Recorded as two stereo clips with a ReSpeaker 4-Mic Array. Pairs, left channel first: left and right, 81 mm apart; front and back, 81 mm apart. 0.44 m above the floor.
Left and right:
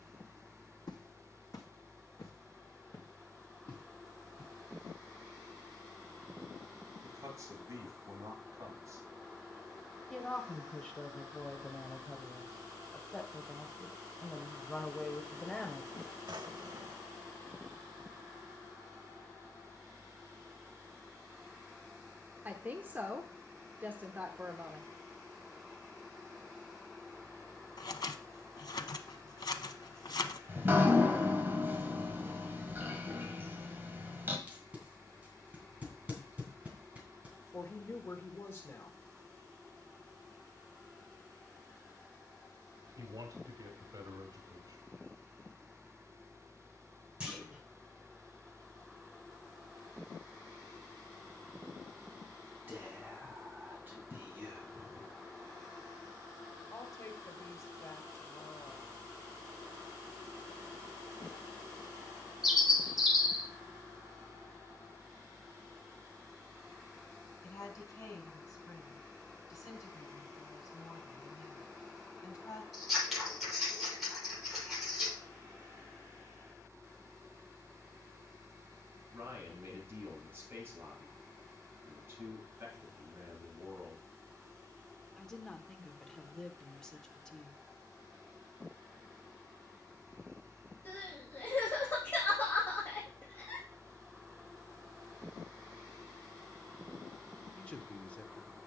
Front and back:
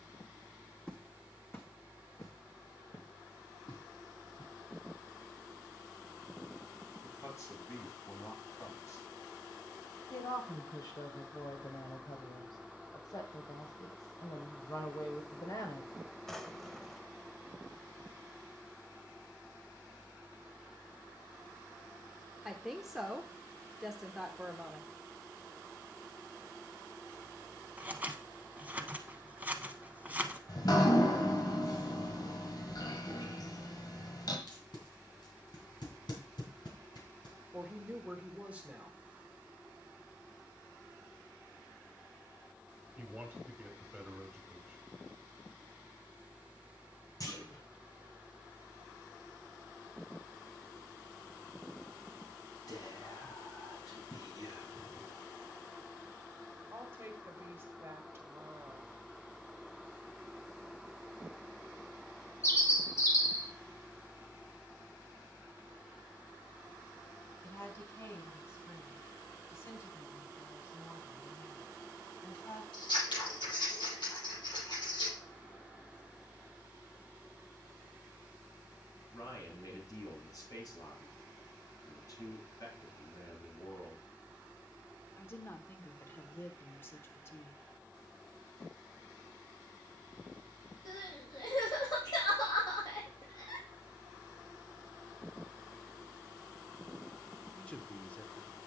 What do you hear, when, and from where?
0.9 s footsteps: 80° left, 1.3 m; by 4.5 s 25° left, 3.5 m
7.0 s a man speaking: 45° right, 3 m
10.1 s a woman speaking: 15° left, 2 m
16.3 s a drawer: 85° right, 0.7 m
22.4 s a woman speaking: 100° right, 0.9 m
27.8 s scissors: 110° left, 0.8 m
30.5 s dripping: 25° right, 1.4 m
34.5 s tape being pulled: 20° right, 3 m
37.5 s a woman speaking: 120° left, 1.0 m
43.0 s a man speaking: 90° right, 1.8 m
47.2 s a clunk: 15° right, 2.5 m
52.7 s whispering: 25° right, 4 m
56.7 s a woman speaking: 125° left, 1.8 m
62.4 s a bird: 5° right, 1.5 m
67.4 s a woman speaking: 50° left, 3 m
72.7 s scissors: straight ahead, 7 m
79.1 s a man speaking: 30° right, 4 m
85.2 s a woman speaking: 20° left, 0.8 m
90.8 s crying: 25° left, 3.5 m
97.6 s a man speaking: 50° left, 0.7 m